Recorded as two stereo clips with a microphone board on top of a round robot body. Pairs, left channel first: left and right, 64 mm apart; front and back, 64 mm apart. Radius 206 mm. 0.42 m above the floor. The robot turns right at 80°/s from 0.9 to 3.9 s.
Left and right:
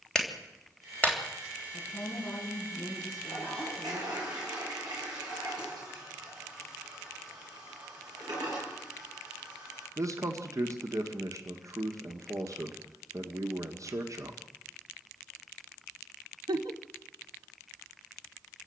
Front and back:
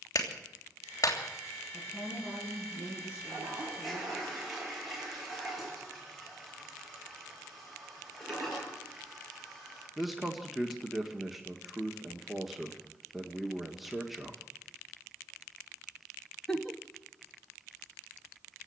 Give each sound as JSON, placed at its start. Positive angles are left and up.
{"t": 0.1, "sound": "a clap", "azimuth_deg": 10, "distance_m": 3.0}
{"t": 1.7, "sound": "a woman speaking", "azimuth_deg": 120, "distance_m": 7.5}
{"t": 3.2, "sound": "a toilet flushing", "azimuth_deg": -140, "distance_m": 9.5}
{"t": 10.0, "sound": "a man speaking", "azimuth_deg": -90, "distance_m": 2.0}
{"t": 16.5, "sound": "a giggle", "azimuth_deg": -80, "distance_m": 0.7}